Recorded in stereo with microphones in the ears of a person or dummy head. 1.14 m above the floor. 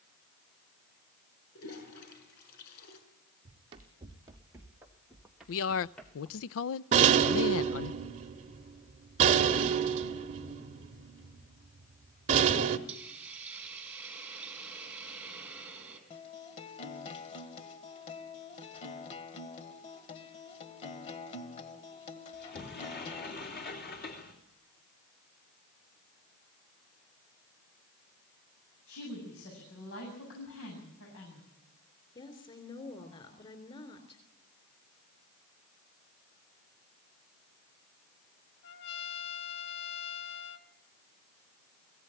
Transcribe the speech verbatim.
We are, what does he call it? Man, on... She would be such a delightful companion for Emma. Yes, I know all that, but I'm not.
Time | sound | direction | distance
1.6 | a toilet flushing | 55° left (ahead or behind) | 6 m
3.5 | running footsteps | 35° right (ahead or behind) | 2.5 m
5.5 | a man speaking | 75° left (ahead or behind) | 0.6 m
6.9 | a rattle | 40° right (ahead or behind) | 1.3 m
12.9 | a hiss | 10° right (ahead or behind) | 4.5 m
16.1 | a guitar | 35° left (ahead or behind) | 1.4 m
22.3 | a sliding door | 60° left (ahead or behind) | 3.5 m
28.9 | a woman speaking | 80° left | 8 m
32.1 | a woman speaking | 30° left (ahead or behind) | 3.5 m
38.6 | a trumpet | 65° left (ahead or behind) | 1.5 m